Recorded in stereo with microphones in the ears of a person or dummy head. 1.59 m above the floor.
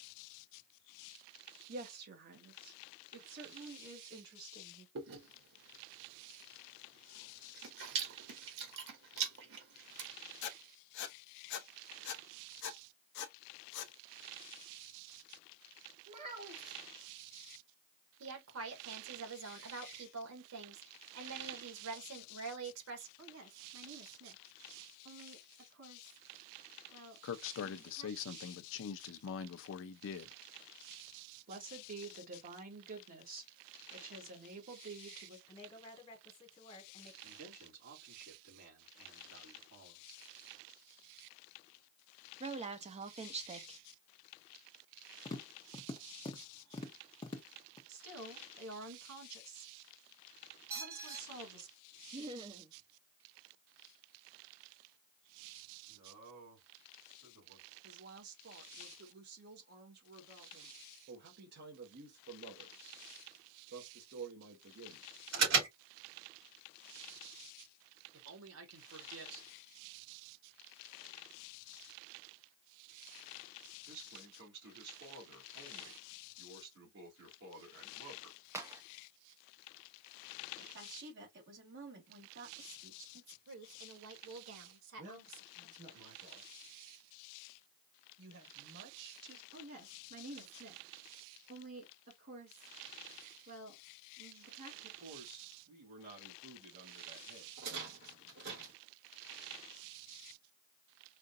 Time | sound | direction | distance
1.7 | a woman speaking | 50° right (ahead or behind) | 1.0 m
5.0 | chewing | 60° right (ahead or behind) | 1.7 m
10.4 | writing | 65° left (ahead or behind) | 0.7 m
16.1 | a child speaking | 40° right (ahead or behind) | 1.4 m
18.2 | a woman speaking | 80° right | 1.7 m
23.2 | a woman speaking | 85° right | 2.5 m
27.2 | a man speaking | 75° left (ahead or behind) | 0.6 m
31.5 | a woman speaking | 45° right (ahead or behind) | 1.7 m
35.5 | a woman speaking | 25° left (ahead or behind) | 1.4 m
37.2 | a man speaking | 50° right (ahead or behind) | 3.5 m
42.4 | a woman speaking | 35° right (ahead or behind) | 0.8 m
45.2 | tapping | 25° left (ahead or behind) | 1.0 m
47.9 | a woman speaking | 85° right | 2.5 m
50.7 | a squeak | 15° right (ahead or behind) | 0.9 m
52.1 | laughter | 25° right (ahead or behind) | 0.6 m
55.9 | a man speaking | 55° right (ahead or behind) | 3.5 m
57.8 | a woman speaking | 55° right (ahead or behind) | 1.5 m
61.1 | a man speaking | 60° right (ahead or behind) | 1.6 m
65.3 | an alarm | 65° right (ahead or behind) | 3.5 m
68.1 | a man speaking | 85° right | 1.6 m
73.9 | a man speaking | 65° right (ahead or behind) | 3 m
78.5 | a crack | 15° right (ahead or behind) | 0.7 m
80.6 | a woman speaking | 65° right (ahead or behind) | 2 m
83.5 | a woman speaking | 70° right (ahead or behind) | 1.4 m
85.0 | a man speaking | 60° right (ahead or behind) | 2.5 m
88.2 | a woman speaking | 70° right (ahead or behind) | 1.3 m
89.5 | a woman speaking | 45° right (ahead or behind) | 3 m
95.0 | a man speaking | 45° right (ahead or behind) | 2.5 m
97.6 | a rattle | 60° right (ahead or behind) | 2 m